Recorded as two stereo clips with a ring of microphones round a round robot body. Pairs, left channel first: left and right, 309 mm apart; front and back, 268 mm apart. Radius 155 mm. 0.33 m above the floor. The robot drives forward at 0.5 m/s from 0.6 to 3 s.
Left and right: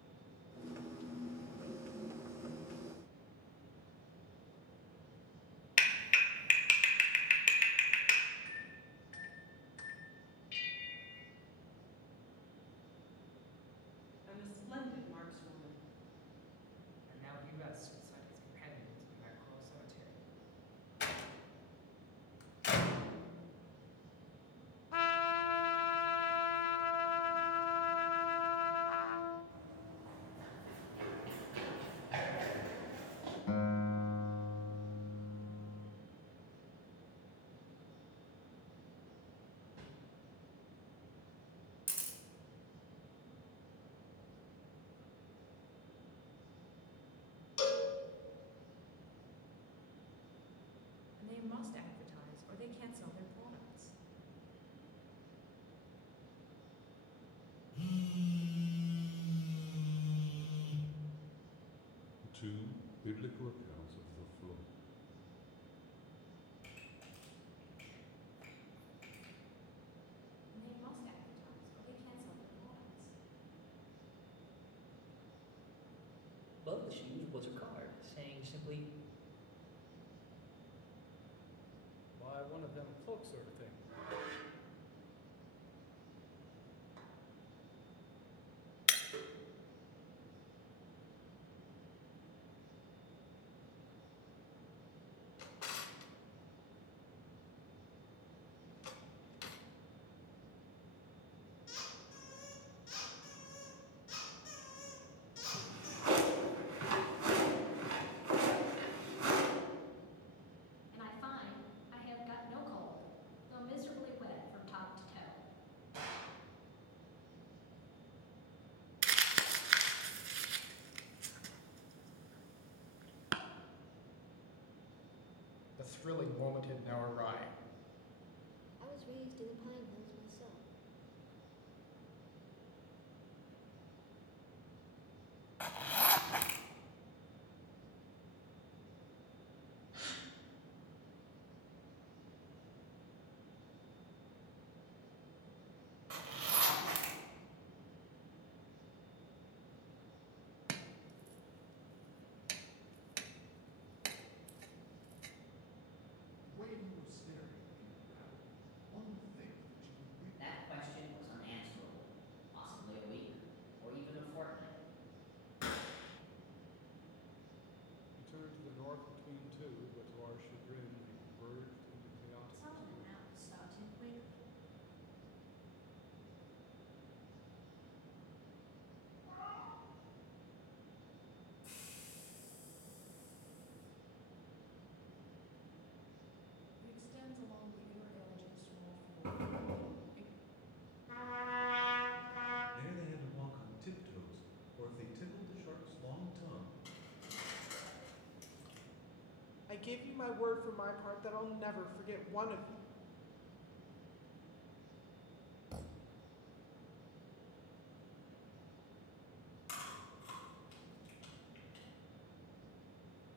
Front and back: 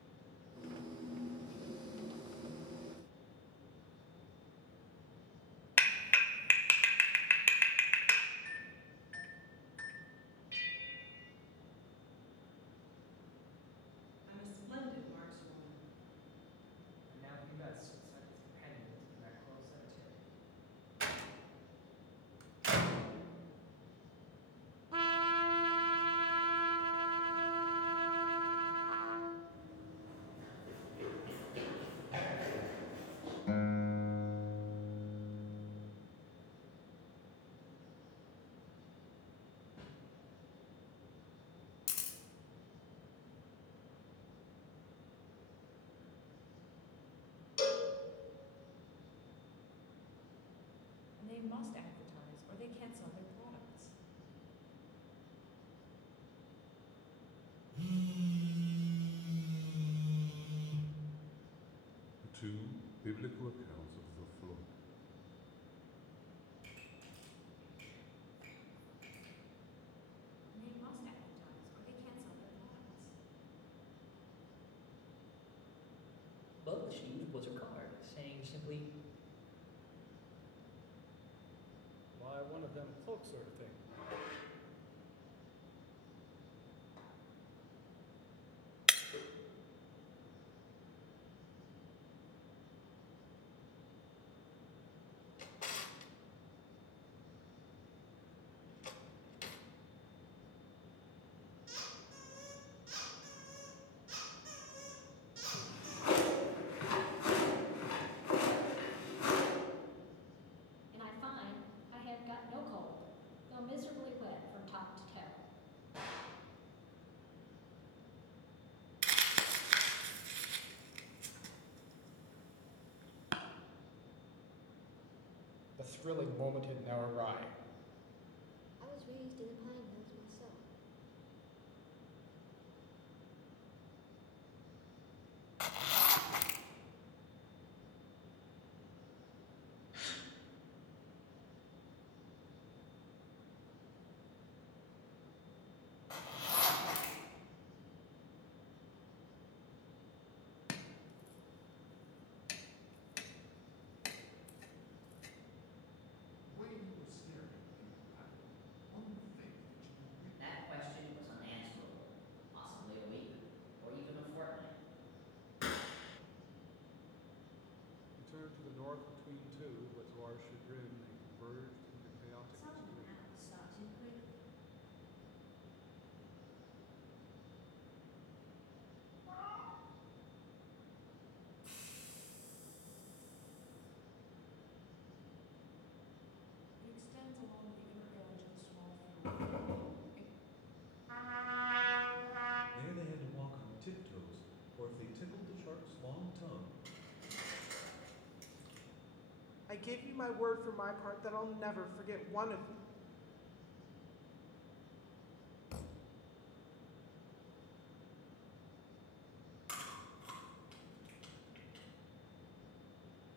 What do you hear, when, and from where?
5.8 s a clap: 70° left, 0.9 m
8.4 s a microwave: 85° left, 1.5 m
10.5 s a bell: 105° left, 1.0 m
14.3 s a woman speaking: 175° left, 5 m
17.1 s a man speaking: 105° right, 3 m
21.0 s a door slam: 140° left, 1.2 m
24.9 s a trumpet: 105° left, 0.7 m
29.5 s running footsteps: 125° right, 1.6 m; by 33.4 s 105° right, 4.5 m
33.5 s a guitar: 50° left, 1.3 m
39.8 s a whoosh: 85° right, 5 m
41.9 s a camera shutter: 5° right, 1.9 m
47.6 s a cowbell: 55° left, 2 m
51.2 s a woman speaking: 55° right, 1.5 m
57.7 s a phone buzzing: 135° left, 2.5 m
62.2 s a man speaking: 60° left, 0.9 m
66.6 s a pop: 175° left, 5.5 m
70.5 s a woman speaking: 15° left, 4.5 m
76.6 s a man speaking: 40° right, 1.7 m
82.2 s a man speaking: 135° left, 1.0 m
83.9 s dishes clattering: 55° right, 0.9 m
88.9 s breaking glass: 90° left, 0.7 m
95.4 s a drawer: 55° left, 1.1 m
101.7 s a squeak: 140° left, 4 m
105.5 s a drawer: 45° right, 2 m
110.9 s a woman speaking: 115° left, 4 m
115.9 s a gunshot: 95° right, 2.0 m
119.0 s crumpling: 140° right, 0.7 m
125.8 s a man speaking: 125° left, 1.5 m
128.8 s a woman speaking: 135° right, 0.9 m
135.6 s a zipper: 5° left, 0.6 m
139.9 s a gasp: 15° right, 3.5 m
146.1 s a zipper: 70° right, 1.7 m
150.7 s chopping: 45° right, 0.7 m
156.4 s a man speaking: 35° right, 5 m
160.4 s a man speaking: 150° left, 2.5 m
165.6 s a gunshot: 45° left, 0.9 m
168.2 s a man speaking: 120° left, 1.0 m
172.5 s a woman speaking: 75° right, 3 m
179.3 s a cat meowing: 20° left, 3 m
181.6 s a hiss: 95° left, 4.5 m
186.8 s a woman speaking: 20° right, 3 m
189.2 s knocking: 50° right, 3.5 m
191.1 s a trumpet: 160° left, 1.8 m
192.7 s a man speaking: 55° left, 1.6 m
196.8 s cutlery clinking: 135° left, 1.5 m
199.7 s a woman speaking: 55° left, 1.0 m
205.7 s a thud: 15° right, 0.7 m
209.7 s chewing: 95° left, 5.5 m